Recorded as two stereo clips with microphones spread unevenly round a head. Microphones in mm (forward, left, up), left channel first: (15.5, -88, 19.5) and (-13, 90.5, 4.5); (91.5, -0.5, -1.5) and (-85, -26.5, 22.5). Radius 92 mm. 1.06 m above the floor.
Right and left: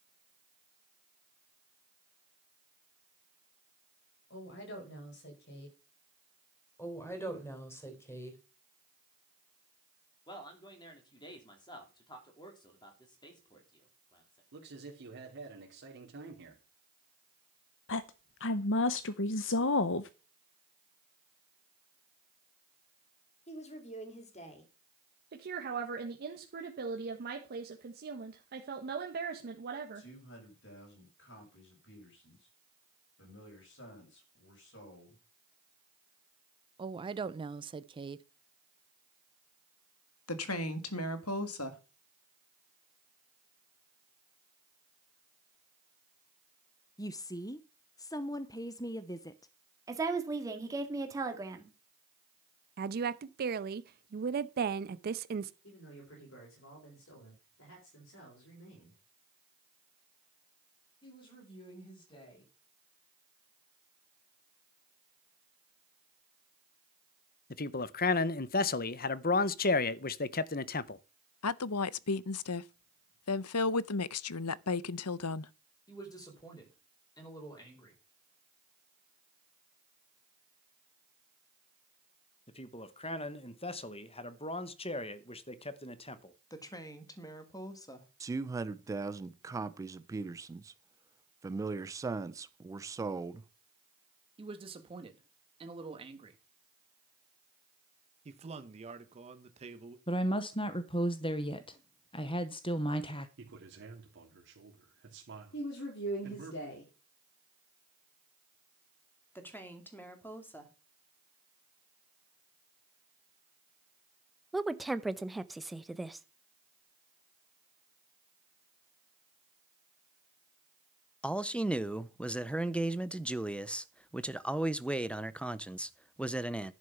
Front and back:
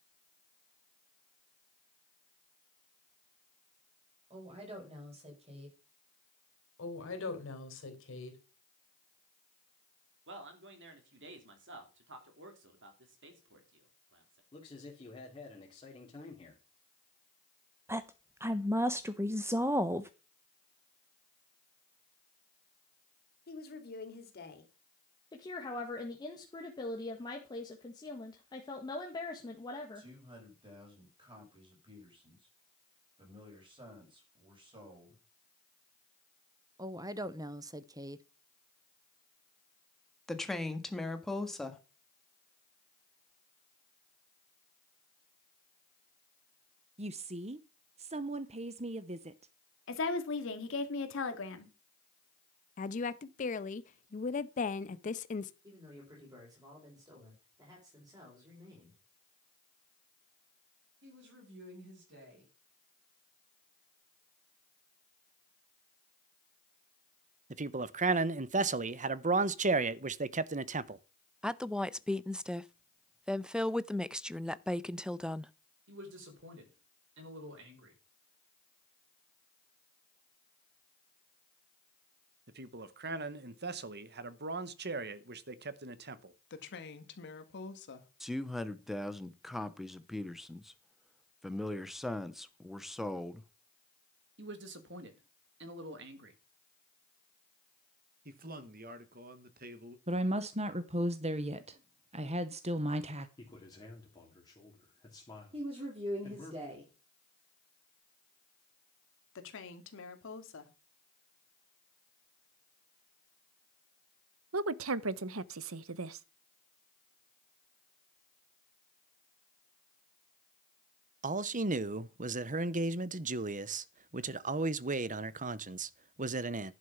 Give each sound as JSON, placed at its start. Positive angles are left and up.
{"t": 4.3, "sound": "a woman speaking", "azimuth_deg": -115, "distance_m": 5.5}
{"t": 6.8, "sound": "a woman speaking", "azimuth_deg": -5, "distance_m": 3.5}
{"t": 10.3, "sound": "a man speaking", "azimuth_deg": -150, "distance_m": 3.5}
{"t": 14.5, "sound": "a man speaking", "azimuth_deg": 75, "distance_m": 2.5}
{"t": 17.9, "sound": "a woman speaking", "azimuth_deg": -90, "distance_m": 0.7}
{"t": 23.5, "sound": "a woman speaking", "azimuth_deg": -25, "distance_m": 3.0}
{"t": 25.3, "sound": "a woman speaking", "azimuth_deg": 75, "distance_m": 1.4}
{"t": 29.9, "sound": "a man speaking", "azimuth_deg": -110, "distance_m": 5.5}
{"t": 36.8, "sound": "a woman speaking", "azimuth_deg": 120, "distance_m": 0.7}
{"t": 40.3, "sound": "a woman speaking", "azimuth_deg": -80, "distance_m": 1.7}
{"t": 47.0, "sound": "a woman speaking", "azimuth_deg": -145, "distance_m": 0.6}
{"t": 49.9, "sound": "a woman speaking", "azimuth_deg": 25, "distance_m": 2.0}
{"t": 52.8, "sound": "a woman speaking", "azimuth_deg": 60, "distance_m": 0.7}
{"t": 55.6, "sound": "a man speaking", "azimuth_deg": -100, "distance_m": 5.0}
{"t": 61.0, "sound": "a woman speaking", "azimuth_deg": -145, "distance_m": 7.0}
{"t": 67.5, "sound": "a man speaking", "azimuth_deg": -120, "distance_m": 0.6}
{"t": 71.4, "sound": "a woman speaking", "azimuth_deg": -85, "distance_m": 0.5}
{"t": 75.9, "sound": "a man speaking", "azimuth_deg": -155, "distance_m": 4.5}
{"t": 82.5, "sound": "a man speaking", "azimuth_deg": -140, "distance_m": 1.0}
{"t": 86.5, "sound": "a woman speaking", "azimuth_deg": -10, "distance_m": 1.8}
{"t": 88.2, "sound": "a man speaking", "azimuth_deg": 85, "distance_m": 0.8}
{"t": 94.4, "sound": "a man speaking", "azimuth_deg": 160, "distance_m": 1.8}
{"t": 98.2, "sound": "a man speaking", "azimuth_deg": 145, "distance_m": 1.4}
{"t": 100.1, "sound": "a woman speaking", "azimuth_deg": -130, "distance_m": 0.8}
{"t": 103.4, "sound": "a man speaking", "azimuth_deg": 75, "distance_m": 2.5}
{"t": 105.5, "sound": "a woman speaking", "azimuth_deg": -110, "distance_m": 3.5}
{"t": 109.3, "sound": "a woman speaking", "azimuth_deg": 0, "distance_m": 2.0}
{"t": 114.5, "sound": "a woman speaking", "azimuth_deg": -175, "distance_m": 0.7}
{"t": 121.2, "sound": "a man speaking", "azimuth_deg": -170, "distance_m": 0.6}